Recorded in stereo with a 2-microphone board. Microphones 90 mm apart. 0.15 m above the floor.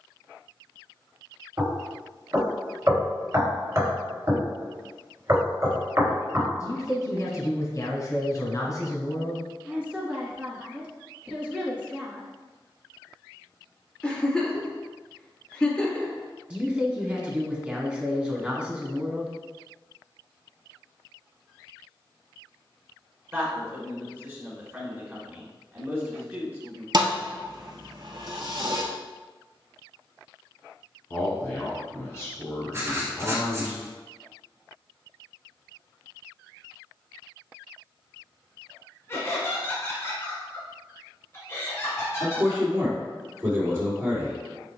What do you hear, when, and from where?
1.6 s knocking: 35° right (ahead or behind), 2 m
6.6 s a man speaking: 40° left (ahead or behind), 1.3 m
9.7 s a woman speaking: 15° right (ahead or behind), 1.5 m
14.0 s a giggle: 10° left (ahead or behind), 1.7 m
16.5 s a man speaking: 15° right (ahead or behind), 1.1 m
23.3 s a man speaking: 25° right (ahead or behind), 1.6 m
26.9 s a thud: 55° right (ahead or behind), 1.0 m
31.1 s a man speaking: 30° left (ahead or behind), 1.2 m
32.7 s writing: 30° right (ahead or behind), 1.8 m
39.1 s laughter: 30° left (ahead or behind), 1.1 m
42.2 s a man speaking: 35° right (ahead or behind), 1.9 m